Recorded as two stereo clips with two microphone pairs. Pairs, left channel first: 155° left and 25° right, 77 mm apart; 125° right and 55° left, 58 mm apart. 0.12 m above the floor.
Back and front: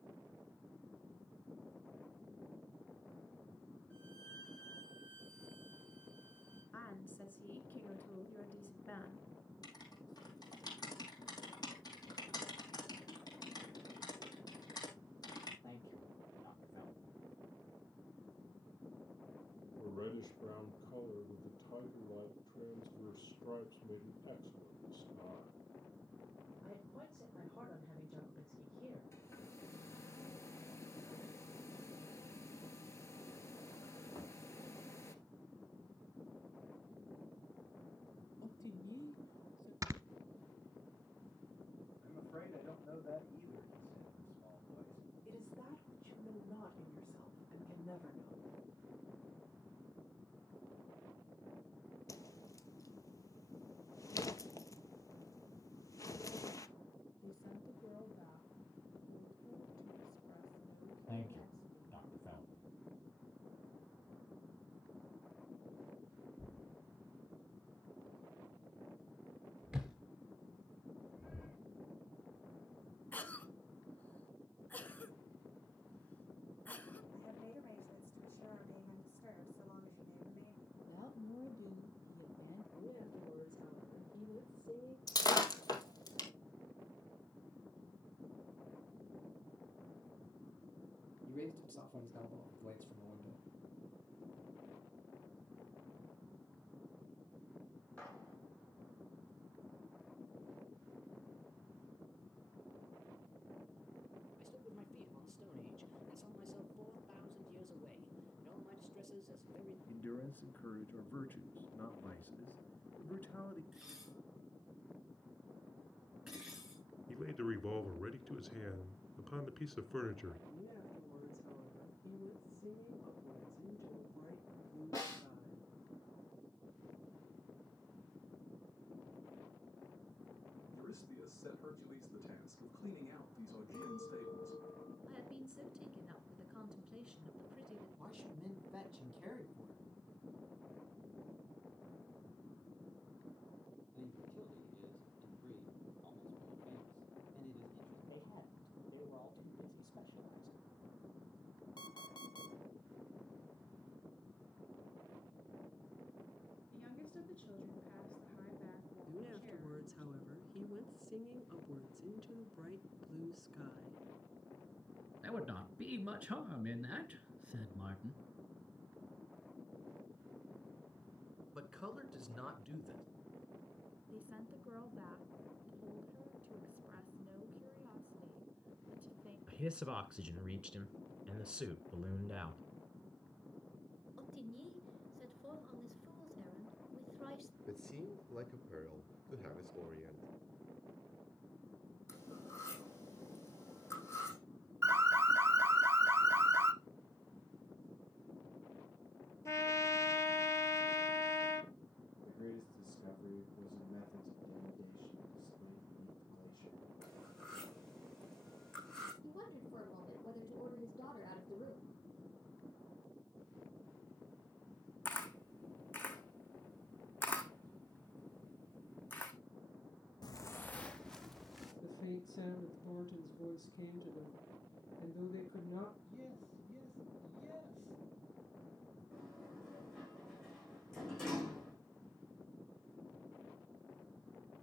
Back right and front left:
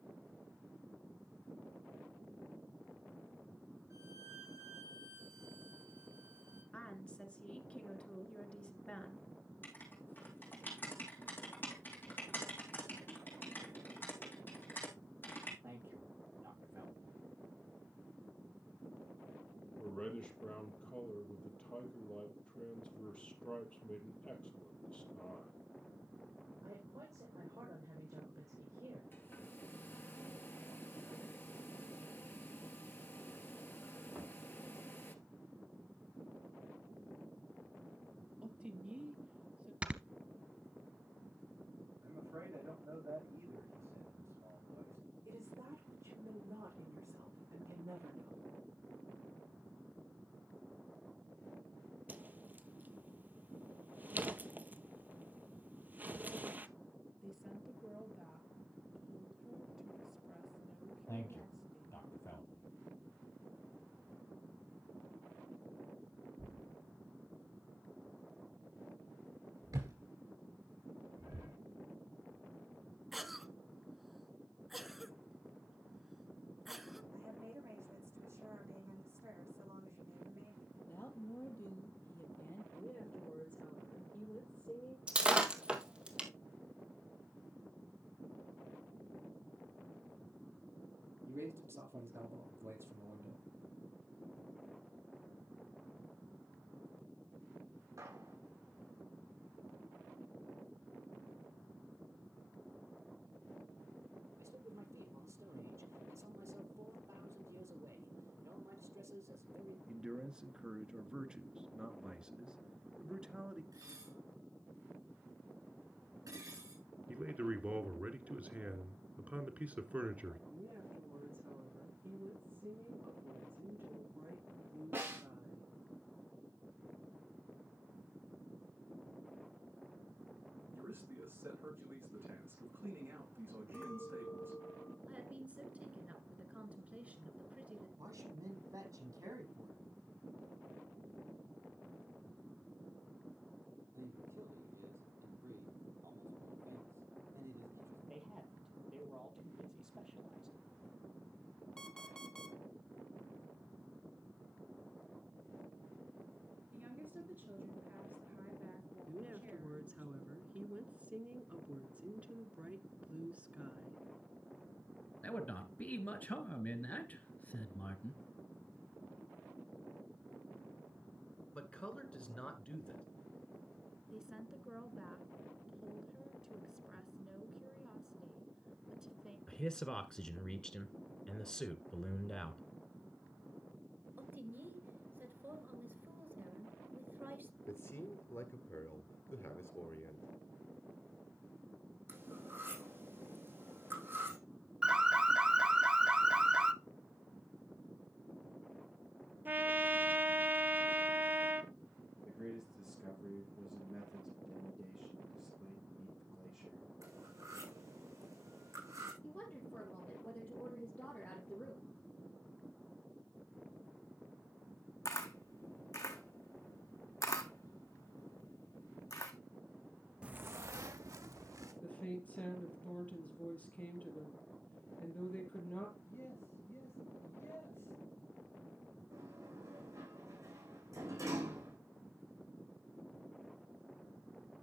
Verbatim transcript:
And, says he, King O'Toole, you're a decent man. Thank you, Doctor Phil. A reddish-brown color with the tiger-like transverse stripes made an excellent star. I had quite set my heart on having Jokovinsky here. Ottigny? I'm afraid I don't know that either, he said in a small voice. It is that which you know not in yourself and can never know. They sent the girl back, told her to express no curiosity. Thank you, Doctor Fell. So long as you name the baby. Without more ado, he again did afterwards, however, he would say. He raised himself on his elbow and glanced from the window. I stood with my feet upon the Stone Age and saw myself four thousand years away. My distresses as very... Endurance and courage are virtues, not vices. The brutality... He laid the revolver ready to his hand upon the piece of furniture. Afterwards, however, he went singing upwards into the bright blue sky. Eurystheus set Hercules the task of cleaning out these Augean stables. I had been so taken up with the contemplation of the pretty little... Why should men fetch and carry for it? Then fertility is, in Greek, almost world famous. And it is interesting. They hadn't. They were all too busy specializing. The youngest of the children passed the high back wall. Soon afterwards, however, he went singing upwards into the bright blue sky. There would not be much harm in that, said Martin. But color does not do that. They sent the girl back, told her to express no curiosity, but to think... A hiss of oxygen reached him, and the suit ballooned out. Ottigny set forth on this fool's errand with thrice... It seemed like a pearl to have its orient. Discovery was in methods of denudation displayed beneath the glacier. He wondered for a moment whether to order his daughter out of the room. The faint sound of Thornton's voice came to them, and though they could not, yes, yes, yes.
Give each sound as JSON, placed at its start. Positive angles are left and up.
{"t": 3.9, "sound": "a violin", "azimuth_deg": 85, "distance_m": 7.5}
{"t": 6.7, "sound": "a woman speaking", "azimuth_deg": -170, "distance_m": 1.8}
{"t": 9.6, "sound": "writing", "azimuth_deg": 180, "distance_m": 3.5}
{"t": 15.6, "sound": "a man speaking", "azimuth_deg": 100, "distance_m": 7.5}
{"t": 19.8, "sound": "a man speaking", "azimuth_deg": 165, "distance_m": 3.5}
{"t": 26.6, "sound": "a woman speaking", "azimuth_deg": 70, "distance_m": 5.0}
{"t": 29.1, "sound": "a hair dryer", "azimuth_deg": -165, "distance_m": 1.5}
{"t": 34.1, "sound": "a thud", "azimuth_deg": 115, "distance_m": 6.5}
{"t": 38.4, "sound": "a woman speaking", "azimuth_deg": 120, "distance_m": 2.5}
{"t": 39.8, "sound": "snoring", "azimuth_deg": -5, "distance_m": 1.0}
{"t": 42.0, "sound": "a man speaking", "azimuth_deg": 90, "distance_m": 9.5}
{"t": 45.2, "sound": "a woman speaking", "azimuth_deg": 75, "distance_m": 7.5}
{"t": 52.1, "sound": "a whoosh", "azimuth_deg": 110, "distance_m": 0.6}
{"t": 57.2, "sound": "a woman speaking", "azimuth_deg": 135, "distance_m": 2.5}
{"t": 61.1, "sound": "a man speaking", "azimuth_deg": -155, "distance_m": 3.0}
{"t": 66.4, "sound": "a thud", "azimuth_deg": 55, "distance_m": 8.0}
{"t": 73.1, "sound": "a cough", "azimuth_deg": 135, "distance_m": 1.1}
{"t": 77.1, "sound": "a woman speaking", "azimuth_deg": 90, "distance_m": 7.0}
{"t": 80.7, "sound": "a woman speaking", "azimuth_deg": -165, "distance_m": 2.5}
{"t": 82.7, "sound": "a woman speaking", "azimuth_deg": 175, "distance_m": 4.5}
{"t": 85.1, "sound": "breaking glass", "azimuth_deg": 125, "distance_m": 2.0}
{"t": 91.3, "sound": "a man speaking", "azimuth_deg": 90, "distance_m": 3.5}
{"t": 98.0, "sound": "a gunshot", "azimuth_deg": 80, "distance_m": 6.5}
{"t": 104.4, "sound": "a man speaking", "azimuth_deg": 70, "distance_m": 3.0}
{"t": 109.9, "sound": "a man speaking", "azimuth_deg": 110, "distance_m": 1.2}
{"t": 113.7, "sound": "dishes clattering", "azimuth_deg": 60, "distance_m": 6.5}
{"t": 117.1, "sound": "a man speaking", "azimuth_deg": 65, "distance_m": 1.4}
{"t": 120.5, "sound": "a woman speaking", "azimuth_deg": 95, "distance_m": 7.0}
{"t": 124.9, "sound": "a snare drum", "azimuth_deg": 105, "distance_m": 6.0}
{"t": 130.7, "sound": "a man speaking", "azimuth_deg": 105, "distance_m": 7.0}
{"t": 133.7, "sound": "a clink", "azimuth_deg": 165, "distance_m": 5.0}
{"t": 135.1, "sound": "a woman speaking", "azimuth_deg": 35, "distance_m": 1.7}
{"t": 138.0, "sound": "a man speaking", "azimuth_deg": 55, "distance_m": 4.0}
{"t": 143.9, "sound": "a man speaking", "azimuth_deg": 85, "distance_m": 4.0}
{"t": 148.1, "sound": "a man speaking", "azimuth_deg": 135, "distance_m": 3.0}
{"t": 151.8, "sound": "an alarm clock", "azimuth_deg": 155, "distance_m": 1.5}
{"t": 156.7, "sound": "a woman speaking", "azimuth_deg": 85, "distance_m": 1.9}
{"t": 159.1, "sound": "a woman speaking", "azimuth_deg": 65, "distance_m": 1.1}
{"t": 165.2, "sound": "a man speaking", "azimuth_deg": -90, "distance_m": 1.4}
{"t": 171.6, "sound": "a man speaking", "azimuth_deg": -95, "distance_m": 1.3}
{"t": 174.1, "sound": "a woman speaking", "azimuth_deg": -10, "distance_m": 1.1}
{"t": 179.5, "sound": "a man speaking", "azimuth_deg": -70, "distance_m": 1.1}
{"t": 184.2, "sound": "a woman speaking", "azimuth_deg": 55, "distance_m": 2.0}
{"t": 187.7, "sound": "a man speaking", "azimuth_deg": -125, "distance_m": 1.6}
{"t": 192.1, "sound": "cutlery clinking", "azimuth_deg": 100, "distance_m": 3.0}
{"t": 194.8, "sound": "an alarm", "azimuth_deg": -10, "distance_m": 0.9}
{"t": 199.4, "sound": "a trumpet", "azimuth_deg": 105, "distance_m": 0.7}
{"t": 202.2, "sound": "a man speaking", "azimuth_deg": 135, "distance_m": 4.5}
{"t": 207.0, "sound": "cutlery clinking", "azimuth_deg": 70, "distance_m": 5.0}
{"t": 209.2, "sound": "a woman speaking", "azimuth_deg": 170, "distance_m": 4.0}
{"t": 215.1, "sound": "a camera shutter", "azimuth_deg": -140, "distance_m": 1.5}
{"t": 220.2, "sound": "footsteps", "azimuth_deg": 125, "distance_m": 0.5}
{"t": 221.8, "sound": "a woman speaking", "azimuth_deg": 175, "distance_m": 2.5}
{"t": 226.1, "sound": "a man speaking", "azimuth_deg": -120, "distance_m": 2.5}
{"t": 229.1, "sound": "a sliding door", "azimuth_deg": 70, "distance_m": 7.0}